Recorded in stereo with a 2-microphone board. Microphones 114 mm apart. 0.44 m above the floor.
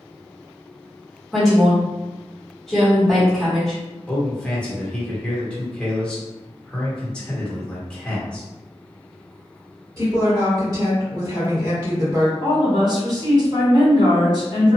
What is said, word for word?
twenty-one. German baked cabbage. Odin fancied that he could hear the two Kalas purring contentedly like cats. People are now content with having emptied the bark. All of us were seized by men guards and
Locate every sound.
1.3 s a woman speaking: 5° left (ahead or behind), 1.1 m
4.1 s a man speaking: 10° left (ahead or behind), 1.0 m
10.0 s a woman speaking: 35° right (ahead or behind), 1.8 m
12.4 s a woman speaking: 40° right (ahead or behind), 1.9 m